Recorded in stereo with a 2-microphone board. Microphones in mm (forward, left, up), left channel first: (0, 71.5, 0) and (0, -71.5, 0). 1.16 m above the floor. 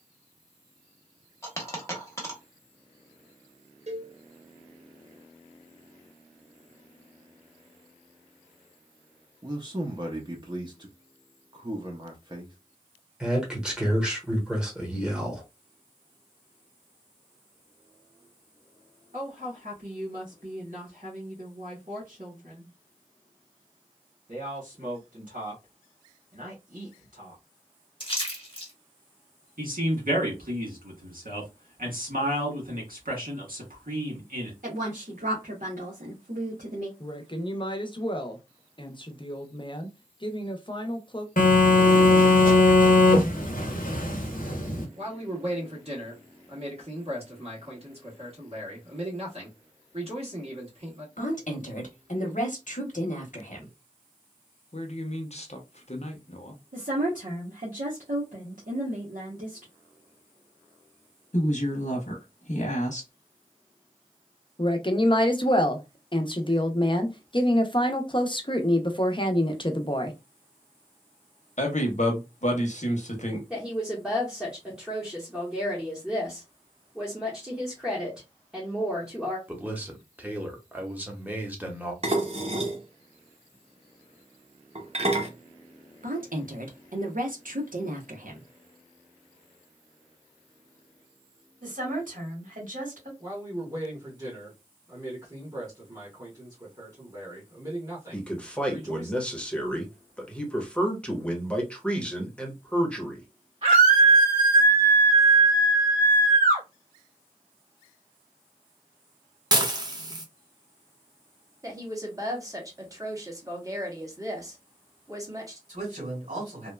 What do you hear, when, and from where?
1.4 s a dropped coin: 20° left (ahead or behind), 0.8 m
3.9 s a cowbell: 50° right (ahead or behind), 0.5 m
9.4 s a man speaking: 30° right (ahead or behind), 0.5 m
13.2 s a man speaking: 5° right (ahead or behind), 1.1 m
19.1 s a woman speaking: 70° right (ahead or behind), 1.3 m
24.3 s a man speaking: 70° right (ahead or behind), 1.3 m
28.0 s a splash: 40° left (ahead or behind), 1.0 m
29.6 s a man speaking: 80° right, 1.5 m
34.6 s a woman speaking: 75° right (ahead or behind), 0.9 m
37.0 s a woman speaking: 35° left (ahead or behind), 0.6 m
41.4 s a phone buzzing: 80° left, 0.9 m
45.0 s a man speaking: 45° right (ahead or behind), 1.3 m
51.2 s a woman speaking: 65° left (ahead or behind), 0.9 m
54.7 s a man speaking: 50° left (ahead or behind), 0.7 m
56.7 s a woman speaking: 75° right (ahead or behind), 0.8 m
61.3 s a woman speaking: 60° left (ahead or behind), 0.8 m
64.6 s a woman speaking: 35° left (ahead or behind), 0.5 m
71.6 s a man speaking: 55° left (ahead or behind), 0.8 m
73.5 s a woman speaking: 5° right (ahead or behind), 0.9 m
79.5 s a man speaking: 10° right (ahead or behind), 0.8 m
82.0 s dishes clattering: 45° right (ahead or behind), 0.6 m
86.0 s a woman speaking: 75° right (ahead or behind), 0.7 m
91.6 s a woman speaking: 70° right (ahead or behind), 1.7 m
93.2 s a man speaking: 25° right (ahead or behind), 1.1 m
98.1 s a man speaking: 10° left (ahead or behind), 0.9 m
103.6 s a scream: 45° right (ahead or behind), 1.3 m
109.5 s dishes clattering: 30° right (ahead or behind), 0.5 m
111.6 s a woman speaking: 25° right (ahead or behind), 0.9 m
115.7 s a man speaking: 65° right (ahead or behind), 1.8 m